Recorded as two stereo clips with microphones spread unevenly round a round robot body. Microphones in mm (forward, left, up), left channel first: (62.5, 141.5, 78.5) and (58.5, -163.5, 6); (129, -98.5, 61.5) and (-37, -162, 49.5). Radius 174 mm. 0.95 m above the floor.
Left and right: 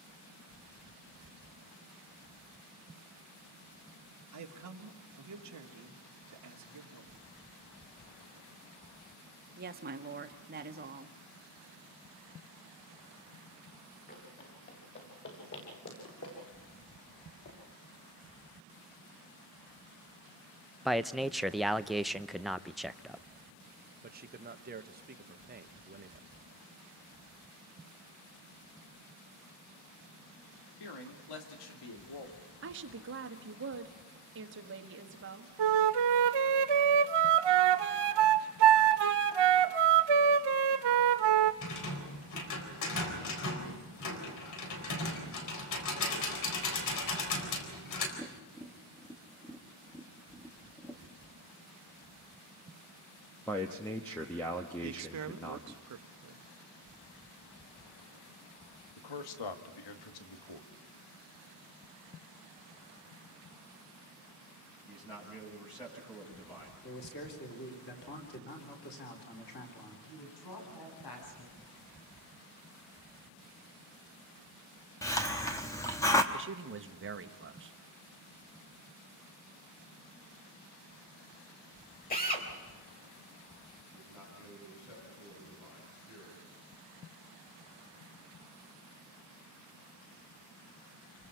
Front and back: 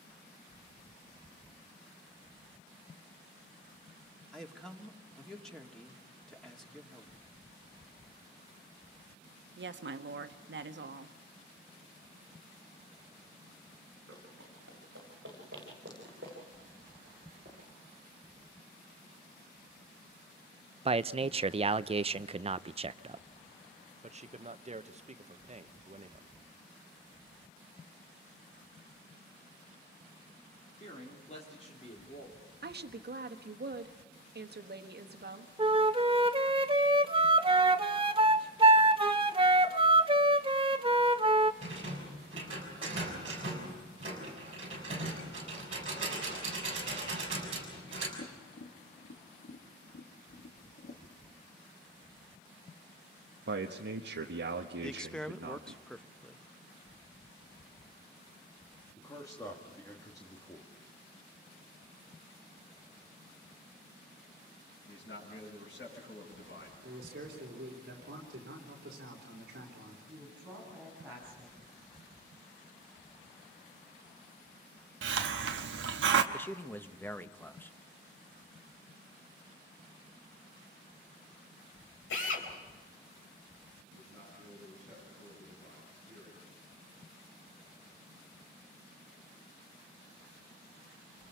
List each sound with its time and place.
4.3 s a man speaking: 65° right, 2.5 m
9.6 s a woman speaking: 150° right, 1.2 m
14.1 s running footsteps: 155° left, 7 m; by 17.6 s 135° left, 11.5 m
20.9 s a man speaking: 160° right, 0.5 m
24.0 s a man speaking: 125° right, 1.1 m
30.8 s a man speaking: 85° left, 3 m
32.6 s a woman speaking: 140° right, 1.5 m
35.6 s a flute: 95° right, 1.1 m
41.6 s a rattle: 130° left, 4 m
48.2 s tapping: straight ahead, 2 m
53.5 s a man speaking: 175° left, 0.9 m
54.8 s a man speaking: 65° right, 1.0 m
59.0 s a man speaking: 100° left, 1.9 m
64.9 s a man speaking: 15° left, 7.5 m
66.8 s a man speaking: 155° left, 4 m
70.1 s a woman speaking: 115° left, 8 m
75.0 s a hiss: 170° left, 0.8 m
76.3 s a man speaking: 60° right, 1.4 m
82.1 s a drill: 25° left, 4 m
83.9 s a man speaking: 120° left, 7 m